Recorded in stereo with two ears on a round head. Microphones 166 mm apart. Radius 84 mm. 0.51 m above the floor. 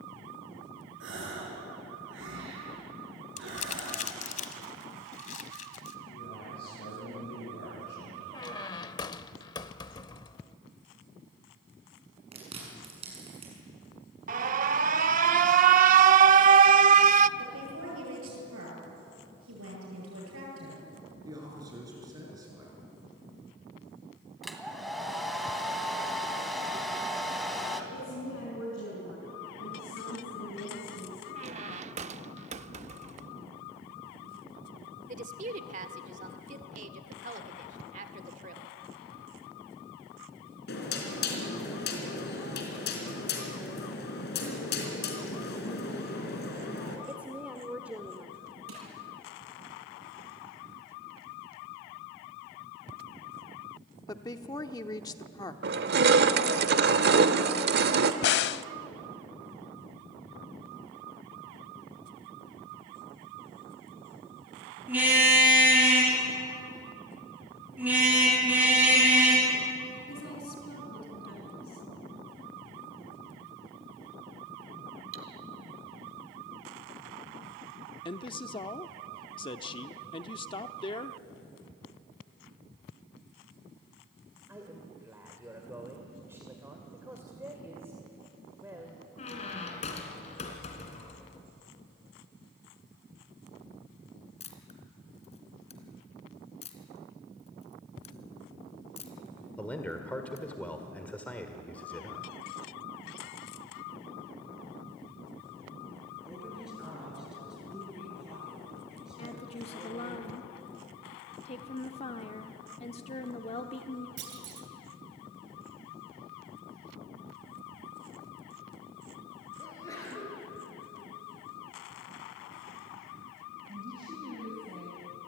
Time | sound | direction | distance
1.0 | a gasp | 80° right | 9.5 m
3.4 | crumpling | 40° left (ahead or behind) | 1.6 m
6.1 | a man speaking | 55° left (ahead or behind) | 9 m
8.3 | a squeak | 25° left (ahead or behind) | 0.6 m
12.3 | chewing | 30° right (ahead or behind) | 6.5 m
14.3 | an alarm | 45° right (ahead or behind) | 0.6 m
17.4 | a woman speaking | 80° right | 10 m
21.2 | a man speaking | 20° right (ahead or behind) | 7 m
24.4 | a hair dryer | centre (ahead or behind) | 2.5 m
27.9 | a woman speaking | 80° left | 7 m
31.3 | a squeak | 40° right (ahead or behind) | 0.5 m
35.1 | a woman speaking | 40° right (ahead or behind) | 1.6 m
40.7 | knocking | 60° left (ahead or behind) | 4 m
47.1 | a woman speaking | 10° right (ahead or behind) | 1.3 m
48.7 | crushing | 80° right | 9.5 m
54.1 | a woman speaking | 20° left (ahead or behind) | 0.9 m
55.6 | crushing | 60° right (ahead or behind) | 1.1 m
58.2 | a crack | 65° left (ahead or behind) | 0.6 m
64.9 | a car horn | 10° right (ahead or behind) | 7 m
70.1 | a woman speaking | 55° left (ahead or behind) | 5 m
75.1 | cutlery clinking | 75° right (ahead or behind) | 2 m
78.0 | a man speaking | 25° left (ahead or behind) | 0.8 m
84.5 | a man speaking | 15° right (ahead or behind) | 2.5 m
89.2 | a squeak | 35° left (ahead or behind) | 2.5 m
94.4 | a camera shutter | 35° left (ahead or behind) | 2.5 m
99.6 | a man speaking | 10° left (ahead or behind) | 1.6 m
106.2 | a woman speaking | 5° right (ahead or behind) | 8.5 m
109.2 | a woman speaking | 35° left (ahead or behind) | 1.0 m
114.2 | a clunk | 60° right (ahead or behind) | 3 m
119.6 | a sneeze | 20° left (ahead or behind) | 9.5 m
123.7 | a woman speaking | 30° right (ahead or behind) | 4 m